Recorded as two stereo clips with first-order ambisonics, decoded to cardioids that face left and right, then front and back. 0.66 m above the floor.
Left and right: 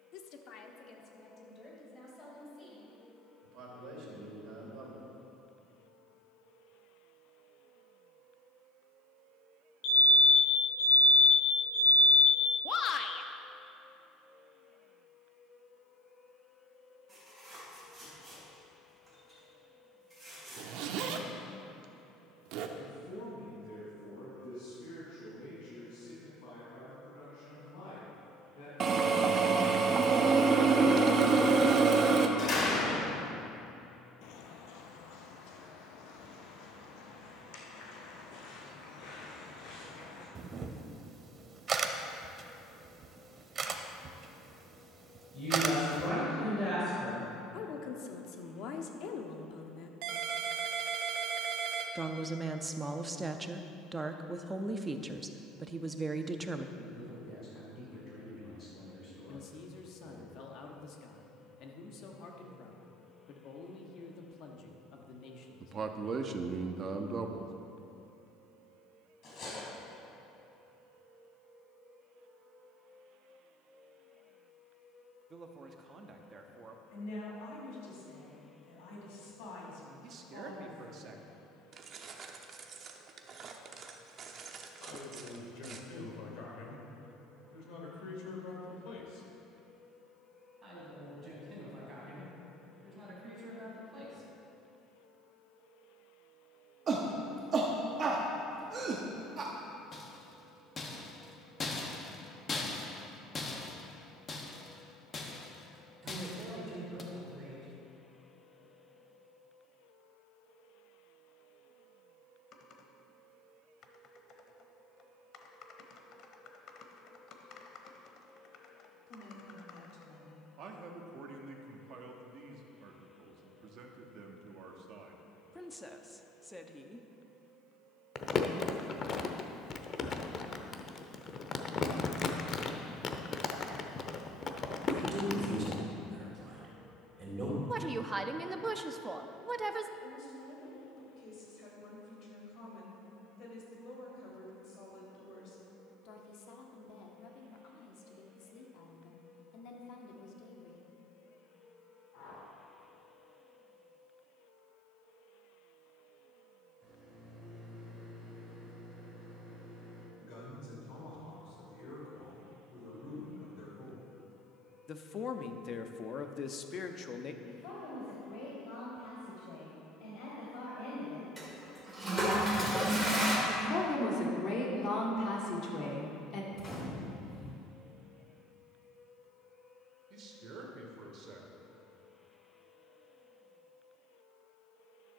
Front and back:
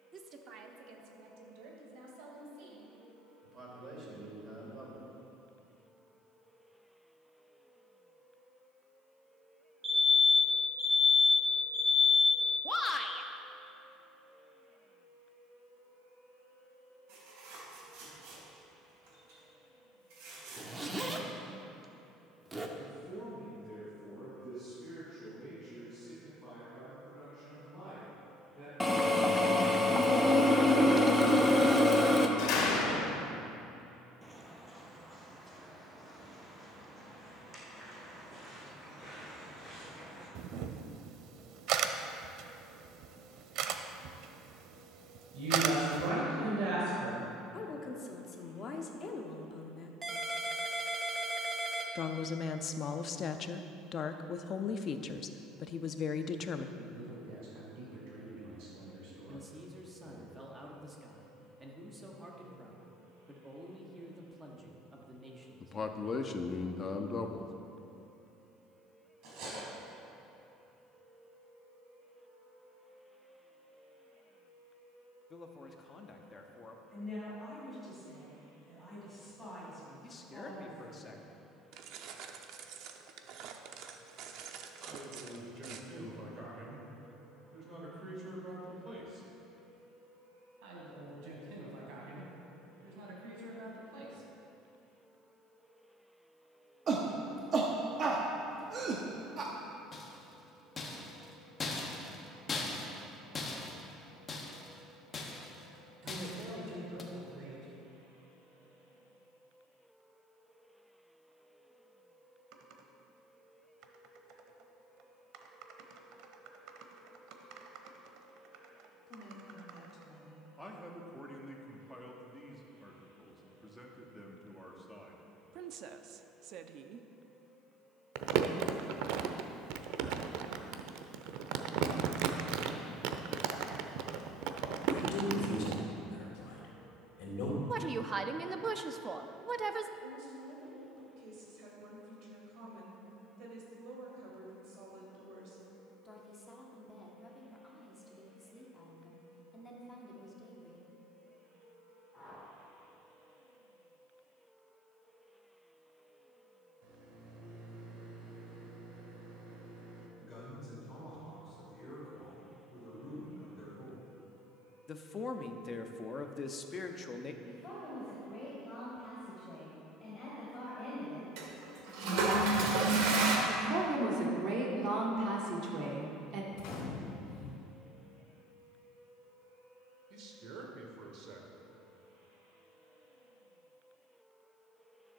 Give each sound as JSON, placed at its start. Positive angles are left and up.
{"t": 0.1, "sound": "a woman speaking", "azimuth_deg": 110, "distance_m": 0.9}
{"t": 3.4, "sound": "a man speaking", "azimuth_deg": -120, "distance_m": 3.0}
{"t": 9.8, "sound": "a fire alarm", "azimuth_deg": 115, "distance_m": 3.5}
{"t": 12.7, "sound": "a shout", "azimuth_deg": 60, "distance_m": 0.5}
{"t": 17.1, "sound": "tearing paper", "azimuth_deg": -175, "distance_m": 4.5}
{"t": 20.6, "sound": "a zipper", "azimuth_deg": -105, "distance_m": 0.9}
{"t": 22.8, "sound": "a man speaking", "azimuth_deg": 100, "distance_m": 4.5}
{"t": 28.8, "sound": "a drill", "azimuth_deg": -85, "distance_m": 0.8}
{"t": 32.4, "sound": "a door slam", "azimuth_deg": 30, "distance_m": 2.0}
{"t": 34.2, "sound": "footsteps", "azimuth_deg": 95, "distance_m": 1.1}
{"t": 40.4, "sound": "a camera shutter", "azimuth_deg": -150, "distance_m": 0.7}
{"t": 45.3, "sound": "a woman speaking", "azimuth_deg": 160, "distance_m": 2.5}
{"t": 47.5, "sound": "a woman speaking", "azimuth_deg": 55, "distance_m": 1.1}
{"t": 50.0, "sound": "a ringtone", "azimuth_deg": -105, "distance_m": 1.3}
{"t": 52.0, "sound": "a woman speaking", "azimuth_deg": -25, "distance_m": 0.5}
{"t": 56.8, "sound": "a man speaking", "azimuth_deg": 155, "distance_m": 4.5}
{"t": 59.3, "sound": "a man speaking", "azimuth_deg": 105, "distance_m": 1.2}
{"t": 65.6, "sound": "a man speaking", "azimuth_deg": -50, "distance_m": 0.6}
{"t": 69.2, "sound": "cutlery clinking", "azimuth_deg": 145, "distance_m": 3.0}
{"t": 75.3, "sound": "a man speaking", "azimuth_deg": -50, "distance_m": 0.8}
{"t": 76.9, "sound": "a woman speaking", "azimuth_deg": 95, "distance_m": 4.5}
{"t": 80.0, "sound": "a man speaking", "azimuth_deg": -60, "distance_m": 0.9}
{"t": 81.7, "sound": "keys jangling", "azimuth_deg": -145, "distance_m": 0.8}
{"t": 84.8, "sound": "a man speaking", "azimuth_deg": 115, "distance_m": 3.0}
{"t": 90.6, "sound": "a man speaking", "azimuth_deg": -170, "distance_m": 4.0}
{"t": 96.9, "sound": "a shout", "azimuth_deg": -135, "distance_m": 0.9}
{"t": 99.9, "sound": "a rattle", "azimuth_deg": 40, "distance_m": 1.1}
{"t": 106.0, "sound": "a man speaking", "azimuth_deg": -145, "distance_m": 2.5}
{"t": 112.5, "sound": "typing on a keyboard", "azimuth_deg": 145, "distance_m": 1.0}
{"t": 119.1, "sound": "a woman speaking", "azimuth_deg": 70, "distance_m": 2.0}
{"t": 120.6, "sound": "a man speaking", "azimuth_deg": -90, "distance_m": 1.1}
{"t": 125.5, "sound": "a woman speaking", "azimuth_deg": 175, "distance_m": 0.6}
{"t": 128.2, "sound": "crumpling", "azimuth_deg": 155, "distance_m": 0.7}
{"t": 134.9, "sound": "a man speaking", "azimuth_deg": -20, "distance_m": 3.0}
{"t": 137.7, "sound": "a woman speaking", "azimuth_deg": -140, "distance_m": 0.5}
{"t": 140.0, "sound": "a woman speaking", "azimuth_deg": 145, "distance_m": 3.5}
{"t": 146.1, "sound": "a woman speaking", "azimuth_deg": 75, "distance_m": 1.4}
{"t": 152.1, "sound": "a whoosh", "azimuth_deg": 90, "distance_m": 2.5}
{"t": 156.8, "sound": "a microwave", "azimuth_deg": 180, "distance_m": 2.0}
{"t": 160.2, "sound": "a man speaking", "azimuth_deg": 85, "distance_m": 3.0}
{"t": 164.9, "sound": "a man speaking", "azimuth_deg": 50, "distance_m": 0.6}
{"t": 167.4, "sound": "a woman speaking", "azimuth_deg": 70, "distance_m": 3.5}
{"t": 171.4, "sound": "a toilet flushing", "azimuth_deg": -175, "distance_m": 1.8}
{"t": 173.5, "sound": "a woman speaking", "azimuth_deg": 140, "distance_m": 2.0}
{"t": 176.5, "sound": "a gunshot", "azimuth_deg": 20, "distance_m": 2.5}
{"t": 180.1, "sound": "a man speaking", "azimuth_deg": -140, "distance_m": 1.8}